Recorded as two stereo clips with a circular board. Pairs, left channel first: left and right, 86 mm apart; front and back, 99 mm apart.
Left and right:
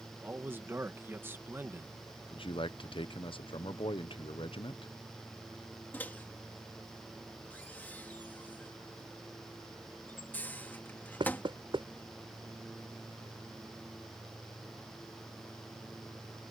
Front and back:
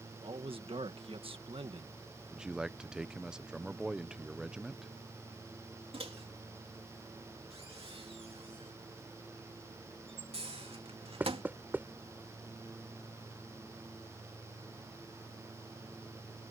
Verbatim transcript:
All was dark, yet splendid. Would you like to take him as a drummer boy into your regiment?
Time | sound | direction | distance
0.2 | a man speaking | 155° right | ?
2.3 | a man speaking | 95° left | ?
5.9 | a microwave | 160° left | ?
11.2 | knocking | 110° right | ?